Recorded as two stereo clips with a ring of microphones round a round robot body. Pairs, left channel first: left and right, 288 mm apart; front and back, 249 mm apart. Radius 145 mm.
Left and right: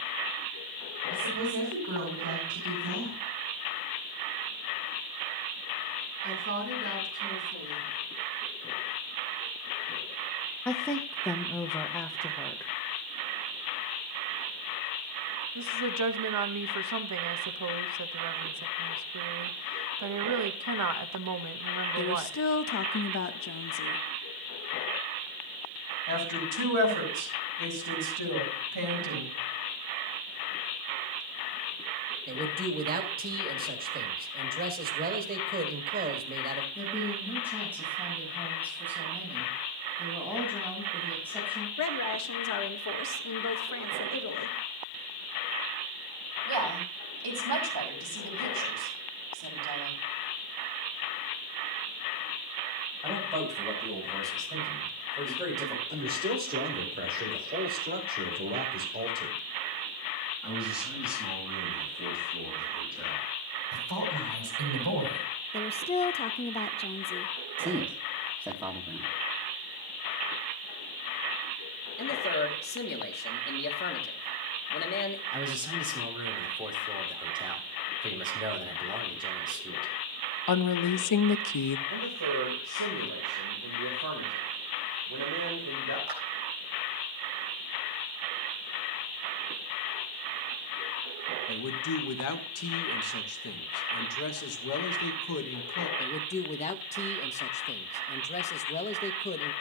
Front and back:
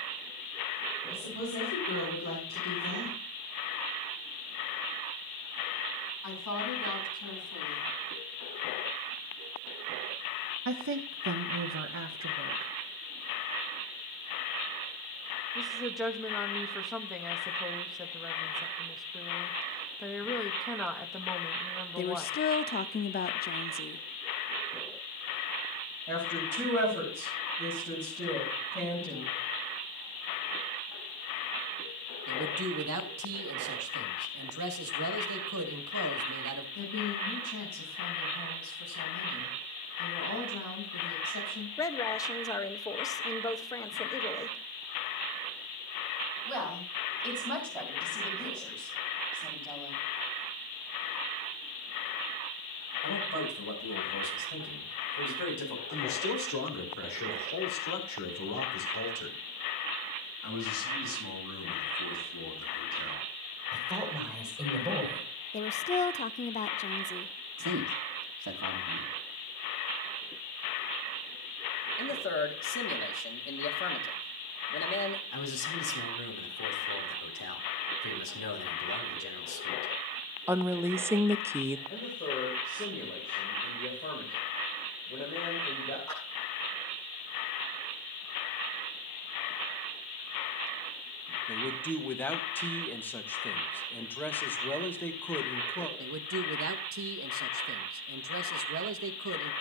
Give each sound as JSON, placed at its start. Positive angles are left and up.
{"t": 1.1, "sound": "a woman speaking", "azimuth_deg": -50, "distance_m": 7.0}
{"t": 6.2, "sound": "a woman speaking", "azimuth_deg": -35, "distance_m": 8.5}
{"t": 10.7, "sound": "a woman speaking", "azimuth_deg": 170, "distance_m": 0.8}
{"t": 15.6, "sound": "a woman speaking", "azimuth_deg": -90, "distance_m": 0.9}
{"t": 22.0, "sound": "a woman speaking", "azimuth_deg": 50, "distance_m": 0.8}
{"t": 26.1, "sound": "a woman speaking", "azimuth_deg": -80, "distance_m": 5.0}
{"t": 32.3, "sound": "a man speaking", "azimuth_deg": -150, "distance_m": 1.6}
{"t": 36.8, "sound": "a woman speaking", "azimuth_deg": -5, "distance_m": 6.5}
{"t": 41.8, "sound": "a woman speaking", "azimuth_deg": 75, "distance_m": 1.2}
{"t": 46.5, "sound": "a woman speaking", "azimuth_deg": -85, "distance_m": 5.0}
{"t": 53.0, "sound": "a man speaking", "azimuth_deg": -10, "distance_m": 7.0}
{"t": 55.9, "sound": "a man speaking", "azimuth_deg": -30, "distance_m": 4.0}
{"t": 60.4, "sound": "a man speaking", "azimuth_deg": -5, "distance_m": 8.5}
{"t": 63.7, "sound": "a woman speaking", "azimuth_deg": -95, "distance_m": 5.5}
{"t": 65.5, "sound": "a woman speaking", "azimuth_deg": 35, "distance_m": 0.5}
{"t": 67.6, "sound": "a man speaking", "azimuth_deg": -165, "distance_m": 1.2}
{"t": 72.0, "sound": "a man speaking", "azimuth_deg": 35, "distance_m": 2.0}
{"t": 75.3, "sound": "a man speaking", "azimuth_deg": -15, "distance_m": 3.5}
{"t": 80.5, "sound": "a woman speaking", "azimuth_deg": 100, "distance_m": 0.7}
{"t": 81.9, "sound": "a man speaking", "azimuth_deg": -70, "distance_m": 3.0}
{"t": 86.1, "sound": "a clap", "azimuth_deg": -80, "distance_m": 3.5}
{"t": 91.5, "sound": "a man speaking", "azimuth_deg": 80, "distance_m": 1.4}
{"t": 96.0, "sound": "a man speaking", "azimuth_deg": 155, "distance_m": 0.9}